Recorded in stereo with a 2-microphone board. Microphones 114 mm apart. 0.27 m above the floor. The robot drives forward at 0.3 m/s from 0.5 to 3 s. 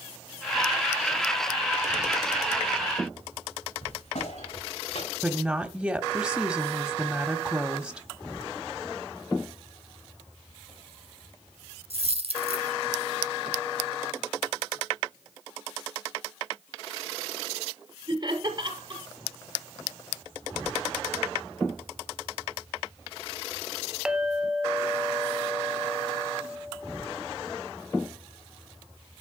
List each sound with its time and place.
3.8 s footsteps: 80° left, 6.5 m; by 5.1 s 75° left (ahead or behind), 7 m
5.2 s a woman speaking: 5° right (ahead or behind), 1.2 m
11.9 s a dropped coin: 60° right (ahead or behind), 1.5 m
18.1 s laughter: 35° right (ahead or behind), 5 m
24.1 s a clink: 5° right (ahead or behind), 0.7 m